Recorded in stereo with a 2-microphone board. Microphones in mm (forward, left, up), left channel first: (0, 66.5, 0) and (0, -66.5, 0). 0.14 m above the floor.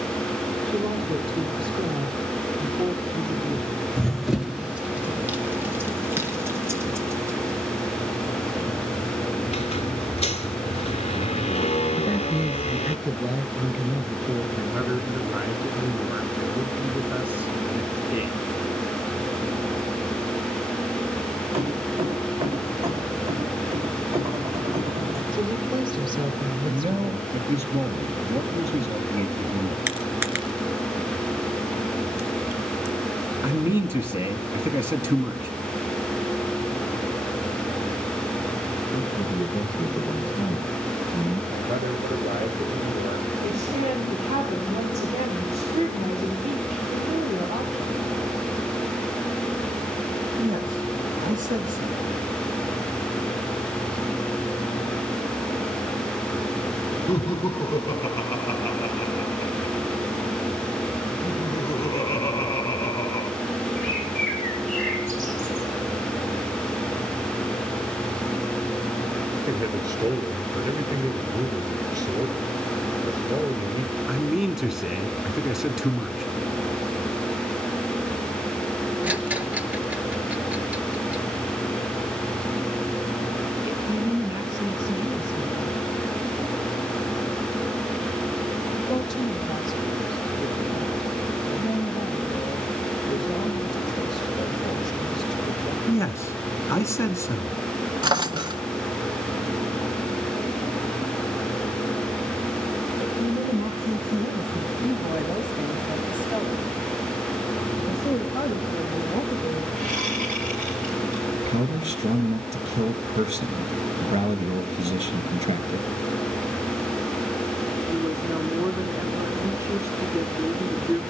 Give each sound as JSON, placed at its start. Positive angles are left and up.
{"t": 0.6, "sound": "a woman speaking", "side_deg": -40, "distance_m": 2.5}
{"t": 4.0, "sound": "running footsteps", "side_deg": 10, "distance_m": 0.5}
{"t": 9.5, "sound": "a squeak", "side_deg": 50, "distance_m": 1.0}
{"t": 12.0, "sound": "a man speaking", "side_deg": -15, "distance_m": 2.5}
{"t": 14.6, "sound": "a man speaking", "side_deg": -10, "distance_m": 1.3}
{"t": 21.5, "sound": "keys jangling", "side_deg": -50, "distance_m": 9.5}
{"t": 25.3, "sound": "a woman speaking", "side_deg": -35, "distance_m": 2.5}
{"t": 26.7, "sound": "a man speaking", "side_deg": -55, "distance_m": 3.0}
{"t": 29.9, "sound": "crushing", "side_deg": -20, "distance_m": 2.0}
{"t": 33.4, "sound": "a man speaking", "side_deg": -20, "distance_m": 1.6}
{"t": 38.9, "sound": "a man speaking", "side_deg": -10, "distance_m": 3.5}
{"t": 41.5, "sound": "a man speaking", "side_deg": -80, "distance_m": 10.0}
{"t": 43.4, "sound": "a woman speaking", "side_deg": -60, "distance_m": 9.0}
{"t": 50.4, "sound": "a man speaking", "side_deg": -80, "distance_m": 6.0}
{"t": 57.1, "sound": "laughter", "side_deg": 20, "distance_m": 1.4}
{"t": 63.8, "sound": "a bird", "side_deg": -70, "distance_m": 7.0}
{"t": 69.4, "sound": "a man speaking", "side_deg": -30, "distance_m": 2.0}
{"t": 74.1, "sound": "a man speaking", "side_deg": -5, "distance_m": 1.1}
{"t": 79.0, "sound": "a rattle", "side_deg": -10, "distance_m": 1.3}
{"t": 83.6, "sound": "a woman speaking", "side_deg": -25, "distance_m": 3.0}
{"t": 88.9, "sound": "a woman speaking", "side_deg": 0, "distance_m": 5.5}
{"t": 95.9, "sound": "a man speaking", "side_deg": 20, "distance_m": 1.1}
{"t": 98.0, "sound": "a drawer", "side_deg": -35, "distance_m": 0.8}
{"t": 103.0, "sound": "a woman speaking", "side_deg": -55, "distance_m": 4.0}
{"t": 104.8, "sound": "a woman speaking", "side_deg": -10, "distance_m": 8.0}
{"t": 107.8, "sound": "a woman speaking", "side_deg": 5, "distance_m": 4.0}
{"t": 109.8, "sound": "a whoosh", "side_deg": -80, "distance_m": 7.5}
{"t": 111.3, "sound": "a man speaking", "side_deg": -55, "distance_m": 2.0}
{"t": 117.9, "sound": "a woman speaking", "side_deg": -20, "distance_m": 1.3}